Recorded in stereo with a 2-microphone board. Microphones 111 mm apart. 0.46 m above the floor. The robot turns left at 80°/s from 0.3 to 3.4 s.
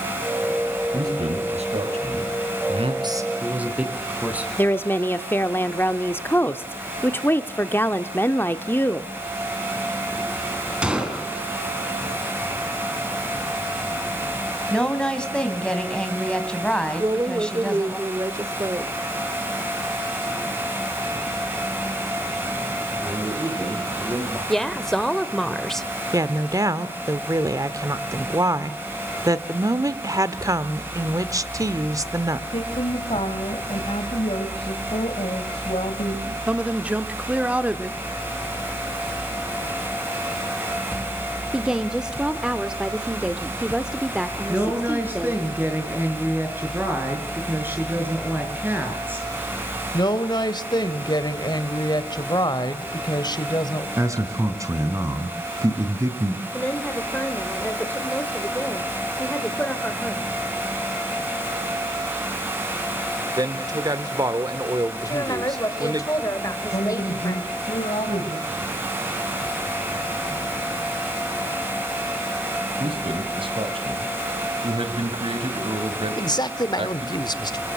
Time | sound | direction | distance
0.9 | a man speaking | 25° right | 7.5 m
2.7 | a man speaking | 110° right | 4.5 m
4.6 | a woman speaking | 20° left (ahead or behind) | 1.1 m
10.8 | a gunshot | 10° right (ahead or behind) | 3.5 m
14.7 | a woman speaking | 5° left (ahead or behind) | 3.5 m
17.0 | a woman speaking | 30° right (ahead or behind) | 1.1 m
23.0 | a man speaking | 35° right (ahead or behind) | 10 m
24.5 | a woman speaking | 5° left (ahead or behind) | 1.4 m
26.1 | a woman speaking | 30° right (ahead or behind) | 1.2 m
32.5 | a woman speaking | 60° left (ahead or behind) | 2.5 m
36.5 | a man speaking | 10° right (ahead or behind) | 1.3 m
41.5 | a woman speaking | 10° right (ahead or behind) | 1.2 m
44.5 | a woman speaking | 15° right (ahead or behind) | 6 m
49.9 | a woman speaking | 40° left (ahead or behind) | 2 m
54.0 | a man speaking | 30° right (ahead or behind) | 3.5 m
56.5 | a woman speaking | 15° left (ahead or behind) | 2.0 m
63.4 | a man speaking | 35° right (ahead or behind) | 1.3 m
65.0 | a woman speaking | 30° left (ahead or behind) | 2.5 m
66.7 | a man speaking | 60° left (ahead or behind) | 3 m
72.8 | a man speaking | 55° right (ahead or behind) | 3 m
76.2 | a man speaking | 40° left (ahead or behind) | 1.2 m